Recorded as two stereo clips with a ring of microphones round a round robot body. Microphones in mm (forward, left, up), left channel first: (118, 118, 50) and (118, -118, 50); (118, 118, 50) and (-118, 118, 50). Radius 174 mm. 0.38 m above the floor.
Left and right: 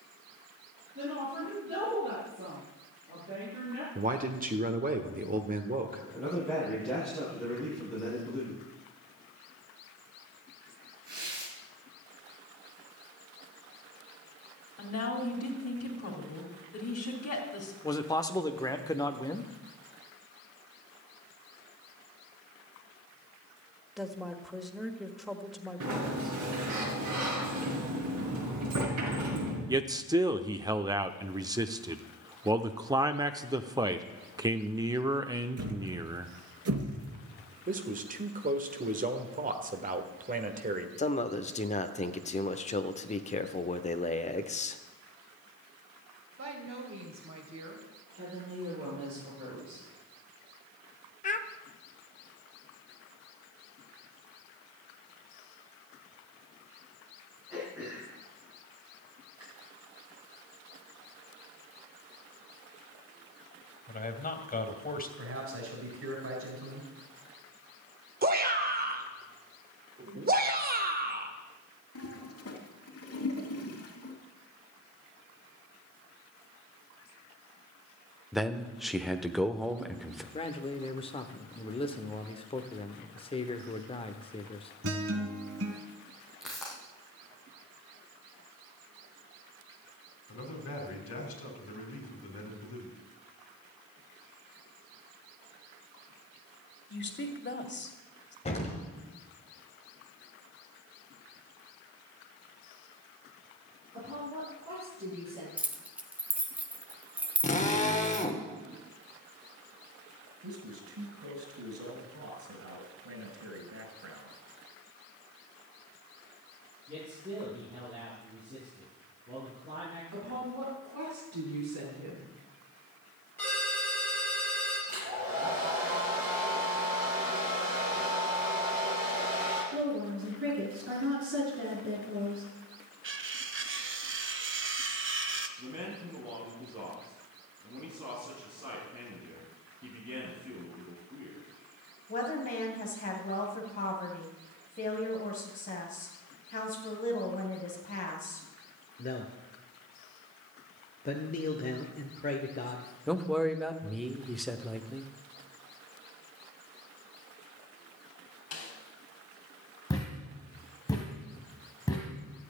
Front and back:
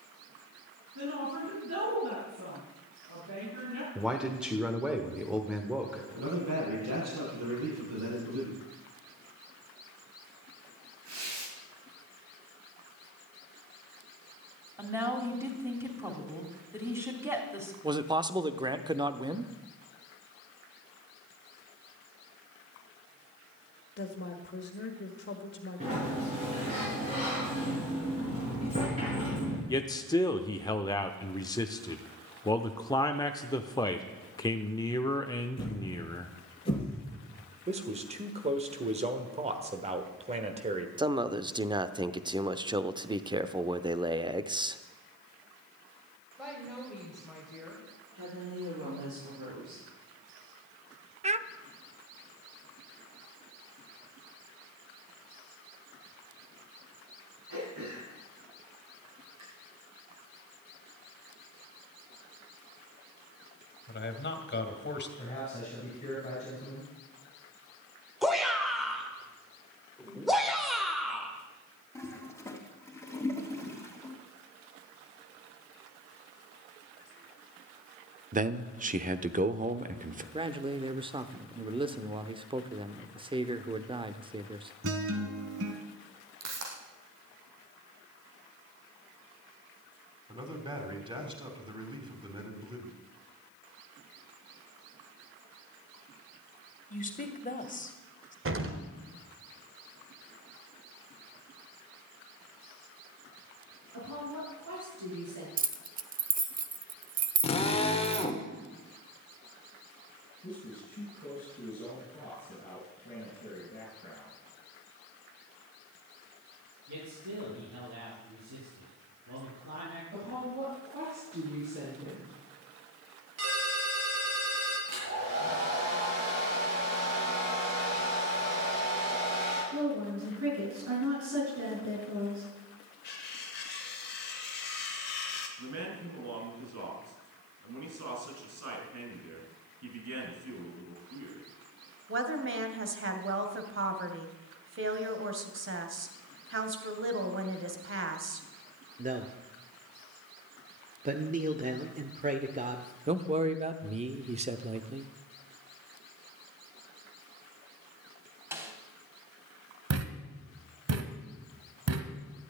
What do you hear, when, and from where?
0.9 s a woman speaking: 160° right, 8.5 m; by 3.9 s 150° right, 9 m
4.0 s a man speaking: 95° right, 1.2 m
6.1 s a man speaking: straight behind, 9.5 m
11.1 s tearing paper: 145° right, 5.5 m
14.8 s a woman speaking: 105° left, 3 m
17.8 s a man speaking: 140° left, 0.8 m
24.0 s a woman speaking: straight ahead, 1.8 m
25.8 s a sliding door: 110° right, 5 m
29.7 s a man speaking: 45° right, 0.8 m
35.6 s a thud: 75° right, 2.5 m
37.7 s a man speaking: 130° right, 1.3 m
41.0 s a man speaking: 125° left, 0.9 m
46.4 s a woman speaking: 90° right, 2.5 m
48.1 s a woman speaking: 140° right, 7 m
51.2 s a child speaking: 130° left, 1.0 m
57.5 s throat clearing: 175° right, 9.5 m
63.9 s a man speaking: 40° left, 2.5 m
65.2 s a man speaking: 65° right, 4 m
68.2 s a shout: 90° right, 1.8 m
72.0 s a toilet flushing: 80° left, 3 m
78.3 s a man speaking: straight behind, 0.9 m
80.3 s a man speaking: 135° left, 1.1 m
84.8 s a guitar: 135° right, 1.1 m
86.4 s a pop: straight behind, 4.5 m
90.3 s a man speaking: 115° left, 3.5 m
96.9 s a woman speaking: 55° left, 2.5 m
98.5 s an explosion: 155° left, 1.7 m
103.9 s a woman speaking: 160° right, 7 m
105.6 s keys jangling: 170° right, 0.8 m
107.4 s a drill: 50° left, 1.8 m
110.4 s a man speaking: 70° right, 4.5 m
116.9 s a man speaking: 165° right, 8.5 m
120.1 s a woman speaking: 125° right, 5 m
123.4 s a ringtone: 175° left, 7.5 m
124.9 s a hair dryer: 160° right, 7.5 m
129.7 s a woman speaking: 145° right, 6 m
133.0 s cutlery clinking: 55° right, 1.5 m
135.6 s a man speaking: 170° right, 5 m
142.1 s a woman speaking: 150° left, 2 m
149.0 s a man speaking: 135° left, 1.1 m
153.1 s a man speaking: straight behind, 0.9 m
158.5 s a snare drum: 100° left, 3 m
159.9 s a thud: 170° left, 1.2 m